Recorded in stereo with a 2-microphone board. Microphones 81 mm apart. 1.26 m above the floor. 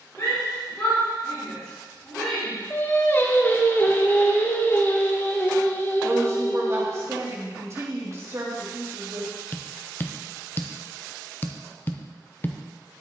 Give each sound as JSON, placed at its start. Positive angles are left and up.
{"t": 0.2, "sound": "a shout", "side_deg": 35, "distance_m": 3.5}
{"t": 2.7, "sound": "singing", "side_deg": 30, "distance_m": 1.2}
{"t": 6.0, "sound": "a woman speaking", "side_deg": -40, "distance_m": 2.5}
{"t": 9.5, "sound": "tapping", "side_deg": 25, "distance_m": 0.6}